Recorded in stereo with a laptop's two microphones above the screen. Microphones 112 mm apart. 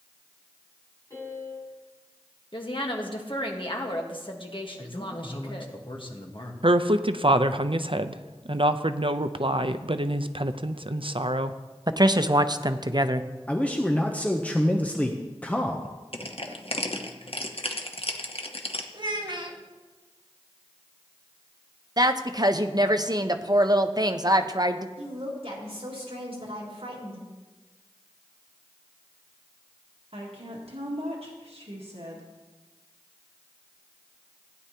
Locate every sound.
1.1 s a piano: 30° left (ahead or behind), 2.5 m
2.5 s a woman speaking: 50° left (ahead or behind), 1.3 m
4.8 s a man speaking: 50° left (ahead or behind), 1.2 m
6.6 s a woman speaking: 55° right (ahead or behind), 0.5 m
11.9 s a man speaking: 40° right (ahead or behind), 0.6 m
13.5 s a man speaking: 15° left (ahead or behind), 0.6 m
16.1 s crushing: 65° left (ahead or behind), 0.9 m
18.9 s a child speaking: 50° right (ahead or behind), 1.4 m
22.0 s a woman speaking: 40° right (ahead or behind), 0.6 m
25.0 s a woman speaking: 65° right (ahead or behind), 3.5 m
30.1 s a woman speaking: 70° right (ahead or behind), 1.7 m